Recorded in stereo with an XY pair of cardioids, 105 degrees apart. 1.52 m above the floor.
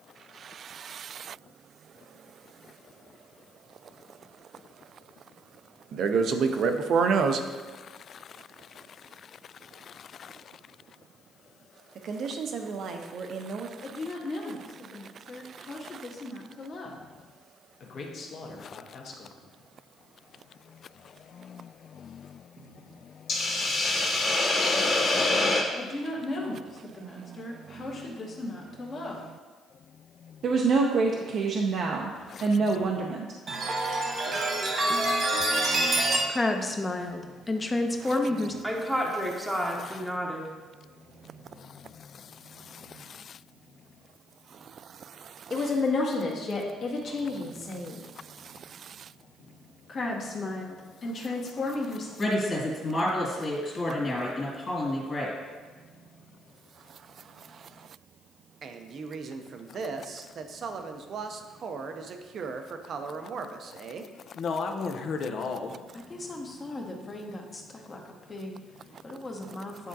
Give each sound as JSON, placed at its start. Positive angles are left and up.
{"t": 5.9, "sound": "a man speaking", "azimuth_deg": -65, "distance_m": 0.6}
{"t": 11.9, "sound": "a woman speaking", "azimuth_deg": -60, "distance_m": 0.7}
{"t": 13.8, "sound": "a woman speaking", "azimuth_deg": 45, "distance_m": 1.5}
{"t": 17.8, "sound": "a man speaking", "azimuth_deg": 55, "distance_m": 1.1}
{"t": 23.3, "sound": "a hiss", "azimuth_deg": 50, "distance_m": 1.6}
{"t": 25.7, "sound": "a woman speaking", "azimuth_deg": 45, "distance_m": 1.3}
{"t": 30.4, "sound": "a woman speaking", "azimuth_deg": -55, "distance_m": 0.6}
{"t": 33.5, "sound": "a chime", "azimuth_deg": -45, "distance_m": 1.1}
{"t": 36.3, "sound": "a woman speaking", "azimuth_deg": 20, "distance_m": 0.7}
{"t": 38.6, "sound": "a woman speaking", "azimuth_deg": 0, "distance_m": 0.9}
{"t": 45.5, "sound": "a woman speaking", "azimuth_deg": 55, "distance_m": 1.5}
{"t": 49.9, "sound": "a woman speaking", "azimuth_deg": 55, "distance_m": 1.3}
{"t": 52.2, "sound": "a woman speaking", "azimuth_deg": 35, "distance_m": 2.0}
{"t": 58.6, "sound": "a man speaking", "azimuth_deg": -55, "distance_m": 0.6}
{"t": 64.3, "sound": "a man speaking", "azimuth_deg": 60, "distance_m": 0.6}
{"t": 65.9, "sound": "a woman speaking", "azimuth_deg": 30, "distance_m": 0.9}